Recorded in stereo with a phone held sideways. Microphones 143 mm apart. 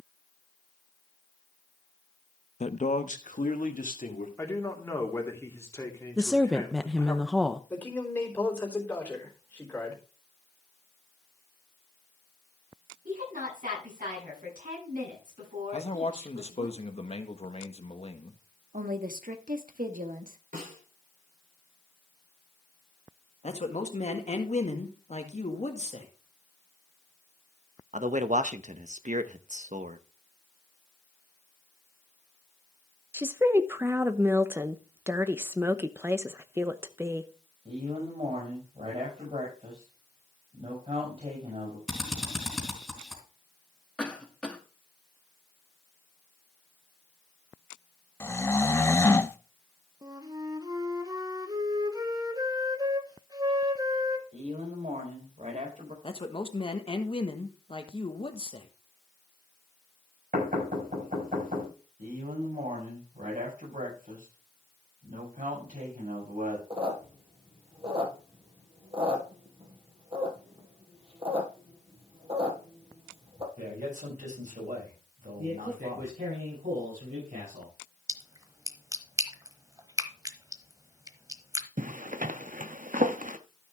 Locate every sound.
2.6 s a man speaking: 50° left (ahead or behind), 0.6 m; by 4.3 s 70° left (ahead or behind), 2 m
4.4 s a man speaking: 20° left (ahead or behind), 2.5 m
6.2 s a woman speaking: centre (ahead or behind), 0.7 m
7.7 s a man speaking: 10° left (ahead or behind), 3.5 m
13.1 s a woman speaking: 65° right (ahead or behind), 8 m
15.7 s a man speaking: 45° left (ahead or behind), 1.3 m
18.7 s a woman speaking: 70° right (ahead or behind), 1.4 m
20.5 s a snare drum: 80° right, 3.5 m
23.4 s a man speaking: 55° left (ahead or behind), 1.7 m
27.9 s a man speaking: 60° right (ahead or behind), 0.8 m
33.1 s a woman speaking: 15° right (ahead or behind), 0.7 m
37.6 s a man speaking: 40° right (ahead or behind), 5.5 m
41.9 s a drill: centre (ahead or behind), 3.5 m
44.0 s a cough: 5° left (ahead or behind), 2 m
48.2 s snoring: 15° left (ahead or behind), 0.6 m
50.0 s a flute: 25° right (ahead or behind), 1.0 m
54.3 s a man speaking: 60° right (ahead or behind), 3.5 m
56.0 s a man speaking: 40° left (ahead or behind), 1.3 m
60.3 s knocking: 80° right, 5.5 m
62.0 s a man speaking: 70° right (ahead or behind), 7.5 m
66.7 s a squeak: 45° right (ahead or behind), 3 m
73.6 s a man speaking: 65° right (ahead or behind), 6.5 m
75.4 s a man speaking: 75° right (ahead or behind), 6.5 m
78.1 s a splash: 25° right (ahead or behind), 1.1 m
81.8 s a zipper: 65° right (ahead or behind), 0.8 m